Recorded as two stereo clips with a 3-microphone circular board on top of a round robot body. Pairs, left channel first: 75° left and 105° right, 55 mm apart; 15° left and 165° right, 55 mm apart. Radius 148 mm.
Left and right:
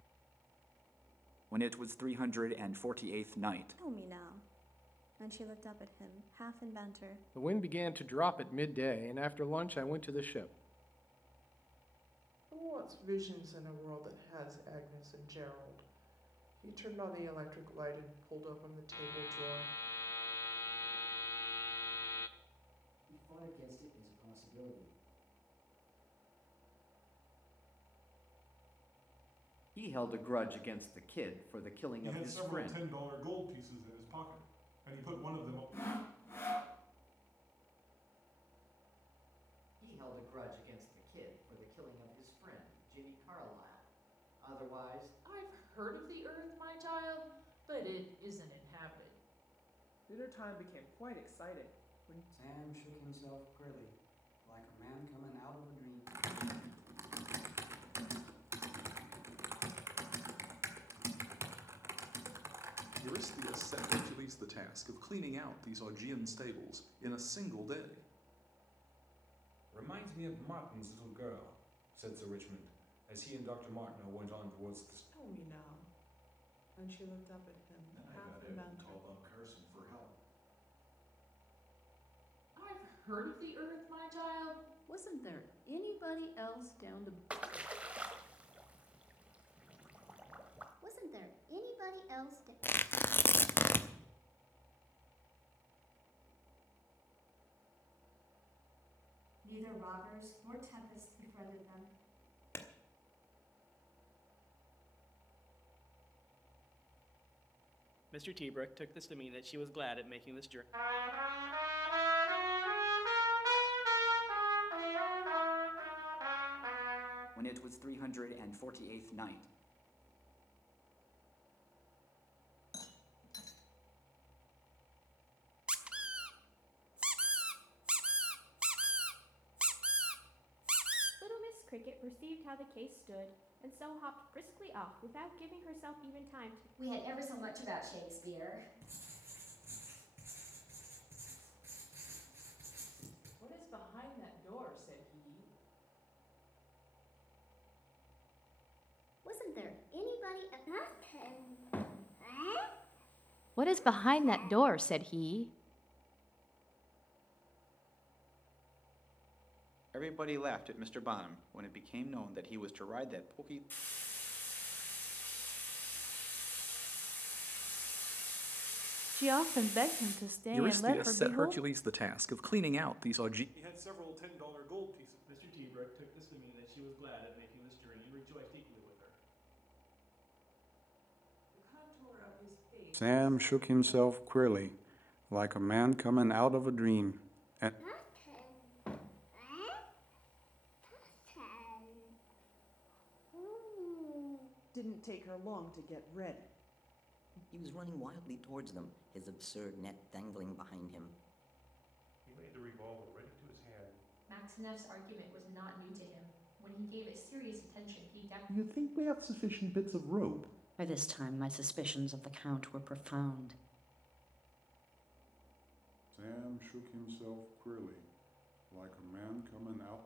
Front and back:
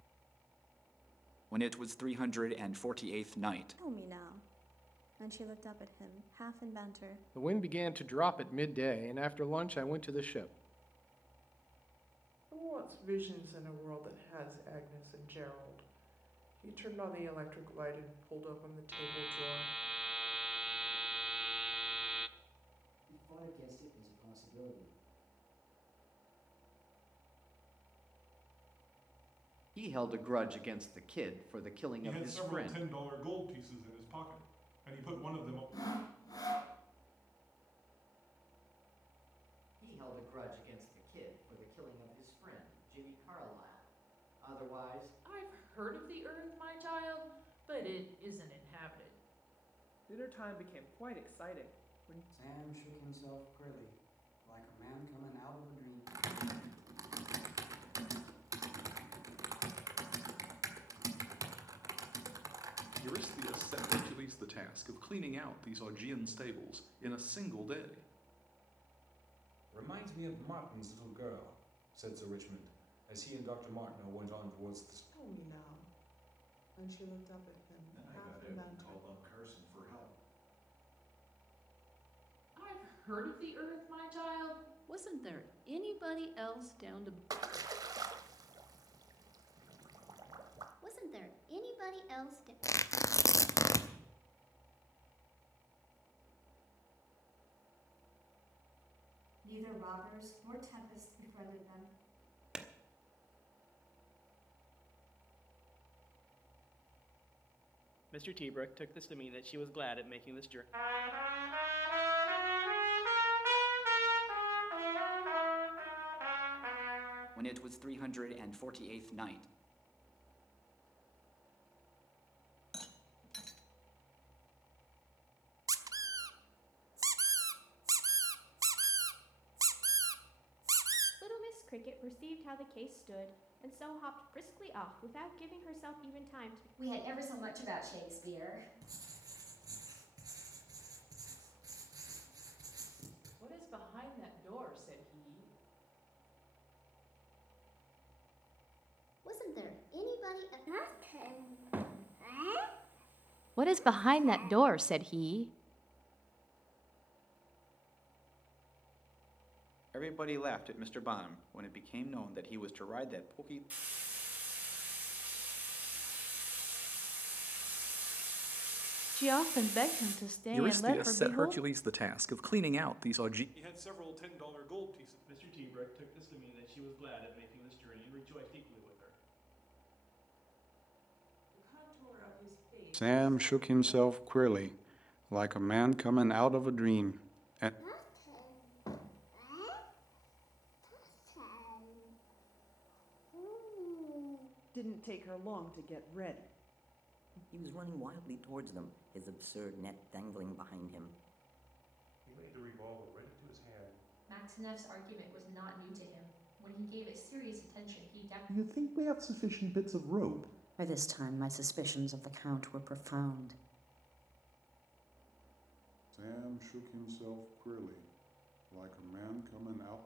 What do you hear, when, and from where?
1.5 s a man speaking: 80° right, 0.9 m
3.8 s a woman speaking: 140° right, 1.2 m
7.3 s a man speaking: 55° left, 0.9 m
12.5 s a woman speaking: 110° right, 3 m
18.9 s a buzzer: 115° left, 0.9 m
23.1 s a man speaking: 140° right, 6.5 m
29.8 s a man speaking: 125° left, 1.4 m
32.0 s a man speaking: 90° right, 5 m
35.7 s sawing: 25° left, 3 m
39.8 s a man speaking: 125° right, 6.5 m
45.2 s a woman speaking: 105° right, 4 m
50.1 s a woman speaking: 75° left, 1.7 m
52.3 s a man speaking: 45° left, 5 m
56.1 s typing on a keyboard: 145° right, 1.7 m
63.0 s a man speaking: 100° right, 1.8 m
69.7 s a man speaking: 155° right, 3.5 m
75.1 s a woman speaking: 20° left, 3.5 m
77.9 s a man speaking: 120° right, 8 m
82.6 s a woman speaking: 95° right, 8 m
84.9 s a woman speaking: 110° left, 2.5 m
87.3 s a splash: 175° right, 1.1 m
90.8 s a woman speaking: 80° right, 2.5 m
92.6 s tearing paper: 25° left, 1.0 m
99.4 s a woman speaking: 145° right, 7 m
102.5 s a clap: 120° left, 1.6 m
108.1 s a man speaking: 15° right, 1.0 m
110.7 s a trumpet: 120° right, 4.5 m
117.4 s a man speaking: 95° left, 1.8 m
122.7 s a rattle: 100° left, 1.0 m
125.7 s a squeak: straight behind, 1.0 m
131.2 s a woman speaking: 60° right, 1.5 m
136.8 s a woman speaking: 130° right, 7 m
138.8 s writing: 150° right, 4.5 m
143.4 s a woman speaking: 125° left, 4 m
149.2 s a woman speaking: 20° left, 2.5 m
150.7 s a child speaking: 135° left, 1.7 m
153.6 s a woman speaking: 130° left, 0.7 m
159.9 s a man speaking: 45° right, 1.2 m
163.7 s frying: 130° left, 3.5 m
169.2 s a woman speaking: 55° right, 0.9 m
170.5 s a man speaking: 135° right, 0.7 m
173.6 s a man speaking: 70° right, 3 m
175.3 s a man speaking: 90° right, 6 m
181.5 s a woman speaking: 140° right, 7.5 m
182.9 s a man speaking: 105° right, 0.6 m
187.8 s a child speaking: 5° left, 1.4 m
194.7 s a woman speaking: 65° left, 1.2 m
197.5 s a man speaking: 155° left, 1.4 m
202.3 s a man speaking: 160° right, 4 m
204.3 s a woman speaking: 145° right, 6.5 m
208.5 s a man speaking: 155° right, 1.2 m
210.8 s a woman speaking: 175° right, 1.3 m
216.1 s a man speaking: 160° right, 1.6 m